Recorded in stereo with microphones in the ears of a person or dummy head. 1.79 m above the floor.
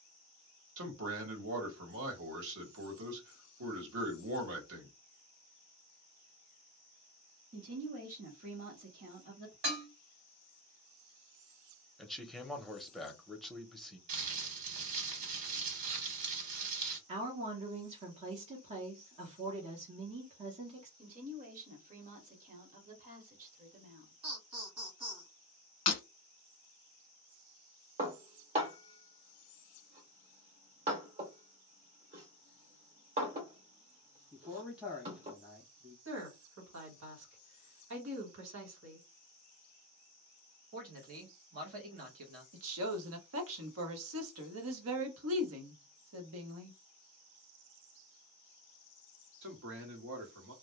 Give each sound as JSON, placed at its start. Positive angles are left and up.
{"t": 0.8, "sound": "a man speaking", "side_deg": -75, "distance_m": 1.2}
{"t": 7.5, "sound": "a woman speaking", "side_deg": -40, "distance_m": 0.7}
{"t": 9.6, "sound": "dishes clattering", "side_deg": -50, "distance_m": 1.6}
{"t": 12.0, "sound": "a man speaking", "side_deg": 0, "distance_m": 0.6}
{"t": 14.1, "sound": "crumpling", "side_deg": -45, "distance_m": 1.2}
{"t": 17.1, "sound": "a woman speaking", "side_deg": -30, "distance_m": 0.8}
{"t": 21.0, "sound": "a woman speaking", "side_deg": -45, "distance_m": 1.1}
{"t": 24.2, "sound": "laughter", "side_deg": -30, "distance_m": 1.0}
{"t": 25.9, "sound": "breaking glass", "side_deg": 30, "distance_m": 1.1}
{"t": 28.0, "sound": "dishes clattering", "side_deg": -45, "distance_m": 1.3}
{"t": 34.3, "sound": "a man speaking", "side_deg": -5, "distance_m": 1.2}
{"t": 36.0, "sound": "a woman speaking", "side_deg": -70, "distance_m": 1.4}
{"t": 40.7, "sound": "a man speaking", "side_deg": -45, "distance_m": 0.7}
{"t": 42.5, "sound": "a woman speaking", "side_deg": -85, "distance_m": 0.9}
{"t": 49.4, "sound": "a man speaking", "side_deg": -60, "distance_m": 1.1}